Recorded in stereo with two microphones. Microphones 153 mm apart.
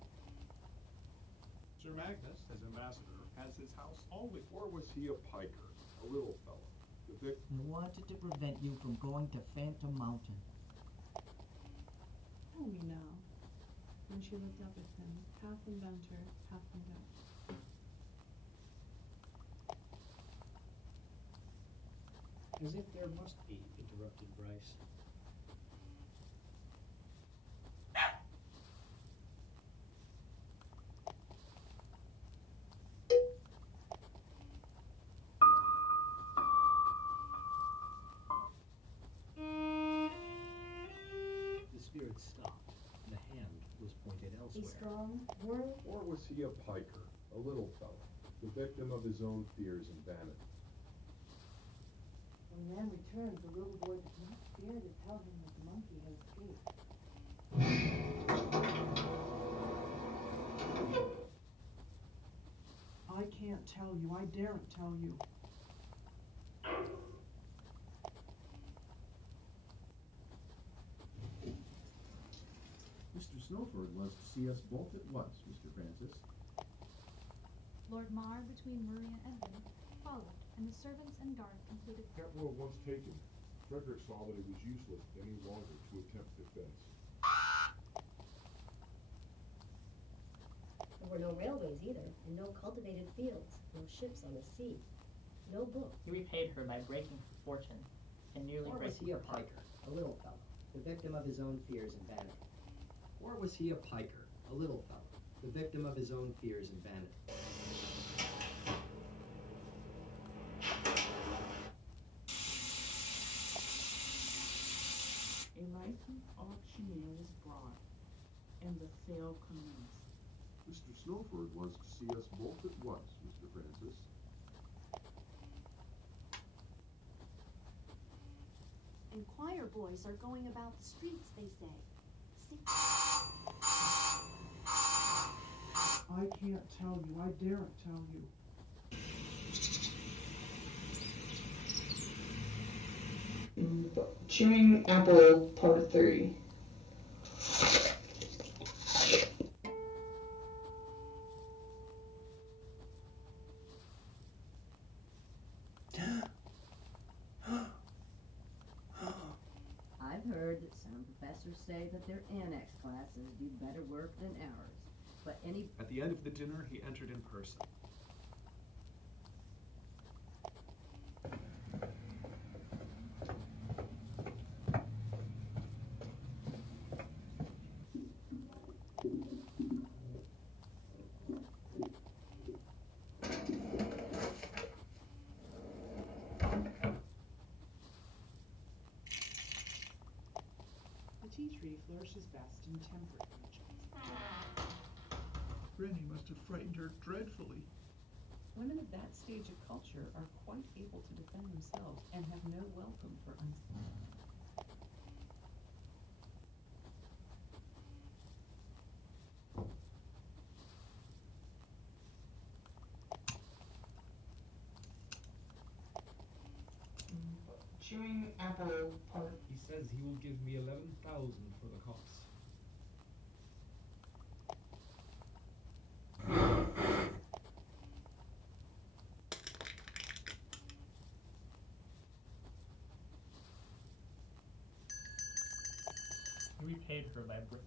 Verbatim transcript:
Sir Magnus, as ambassador, has his house always... Or was he a piker, a little fellow? The Vic... He wanted to prevent you from going to Phantom Mountain. Tell me now. When she looked up at him, half inventor, half in doubt. As if there must be, interrupted Bryce. Spirit stopped. The hand was pointed elsewhere. A strong word? Or was he a piker, a little fellow, the victim of his own fears and vanity? When the man returned, the little boy did not dare to tell him that the monkey had escaped. I can't tell you. I daren't tell you. Mister Snowford was to see us both at once, Mister Francis. Lord Mar, between Murray and Edwin, followed, and the servants and guard completed... Capital once taken, Frederick saw that it was useless any longer to attempt defense. There were no railways either, and no cultivated fields, no ships on the sea, no book. He repaid her by breaking her fortune, and nearly breaking... Or was he a piker, a little fellow, the victim of his own fears and vanity? Or was he a piker, a little fellow, the victim of his own fears and vanity? A licensed auctioneer was brought, and the sale commenced. Mister Snowford was to see us both at once, Mister Francis. And choir boys are going about the streets, they say. I can't tell you. I daren't tell you. Chewing Apple, Part three. I've heard that some professors say that their annex classes do better work than ours, but any... At the end of the dinner, he entered in person. The tea tree flourishes best in temperate regions. Rennie must have frightened her dreadfully. Women of that stage of culture are quite able to defend themselves and have no welcome for un... Chewing Apple, Part... He says he will give me eleven thousand for the copse. He repaid her by...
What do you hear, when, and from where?
1.8 s a man speaking: 50° right (ahead or behind), 1.6 m; by 4.4 s 15° left (ahead or behind), 1.1 m
4.5 s a man speaking: 15° left (ahead or behind), 1.0 m
7.5 s a man speaking: 35° right (ahead or behind), 1.2 m
12.5 s a woman speaking: 50° right (ahead or behind), 4.5 m
17.5 s a snare drum: 30° left (ahead or behind), 1.9 m
22.6 s a man speaking: 45° right (ahead or behind), 4 m
27.9 s a dog barking: 45° right (ahead or behind), 3.5 m
33.1 s a cowbell: 30° left (ahead or behind), 0.7 m
35.4 s a piano: 40° left (ahead or behind), 0.6 m
39.4 s a violin: 45° right (ahead or behind), 3.5 m
41.7 s a man speaking: 50° right (ahead or behind), 4 m
44.5 s a woman speaking: 20° right (ahead or behind), 3 m
45.8 s a man speaking: 30° right (ahead or behind), 4 m
52.5 s a woman speaking: 25° right (ahead or behind), 3 m
57.5 s a sliding door: 45° right (ahead or behind), 3 m
63.1 s a woman speaking: 40° right (ahead or behind), 4 m
66.6 s a clunk: 50° right (ahead or behind), 4.5 m
71.1 s running footsteps: 50° right (ahead or behind), 1.9 m; by 73.0 s 5° right (ahead or behind), 1.6 m
73.1 s a man speaking: 55° left (ahead or behind), 2.5 m
77.9 s a woman speaking: 25° left (ahead or behind), 1.4 m
82.2 s a man speaking: 50° right (ahead or behind), 2.5 m
87.2 s an alarm: 30° left (ahead or behind), 1.1 m
91.0 s a woman speaking: 45° right (ahead or behind), 3 m
96.1 s a man speaking: 30° left (ahead or behind), 1.5 m
98.6 s a man speaking: 40° right (ahead or behind), 3 m
103.2 s a man speaking: 45° left (ahead or behind), 1.6 m
107.3 s a sliding door: 60° right (ahead or behind), 1.3 m
112.3 s frying: 40° left (ahead or behind), 1.3 m
115.5 s a woman speaking: centre (ahead or behind), 1.5 m
120.7 s a man speaking: 20° right (ahead or behind), 1.2 m
126.3 s a ringtone: 30° right (ahead or behind), 3 m
129.1 s a woman speaking: 25° right (ahead or behind), 1.3 m
132.7 s a doorbell: 15° right (ahead or behind), 1.7 m
136.1 s a woman speaking: 30° right (ahead or behind), 2.5 m
138.9 s a bird: 50° left (ahead or behind), 0.8 m
143.6 s chewing: 45° left (ahead or behind), 0.7 m
149.6 s a guitar: 55° right (ahead or behind), 0.9 m
155.9 s a gasp: 30° right (ahead or behind), 3.5 m
160.0 s a woman speaking: 45° right (ahead or behind), 4.5 m
165.8 s a man speaking: 10° left (ahead or behind), 1.5 m
171.2 s footsteps: 15° right (ahead or behind), 2 m; by 177.8 s 40° right (ahead or behind), 5 m
177.9 s boiling: 50° left (ahead or behind), 2.5 m
183.2 s a drawer: centre (ahead or behind), 1.7 m
189.1 s keys jangling: 25° right (ahead or behind), 0.7 m
191.2 s a woman speaking: 50° right (ahead or behind), 4.5 m
193.9 s a squeak: 20° right (ahead or behind), 1.0 m
195.8 s a man speaking: 5° left (ahead or behind), 2 m
198.6 s a woman speaking: 45° right (ahead or behind), 3.5 m
203.7 s an explosion: 30° right (ahead or behind), 3.5 m
209.5 s knocking: 25° left (ahead or behind), 1.4 m
213.3 s scissors: 15° left (ahead or behind), 1.9 m
217.1 s chewing: 10° right (ahead or behind), 1.1 m
219.5 s a man speaking: 60° left (ahead or behind), 1.9 m
226.2 s breathing: 15° right (ahead or behind), 1.3 m
229.3 s crushing: 5° right (ahead or behind), 0.6 m
234.9 s a bell: centre (ahead or behind), 0.9 m
236.6 s a man speaking: 35° left (ahead or behind), 1.8 m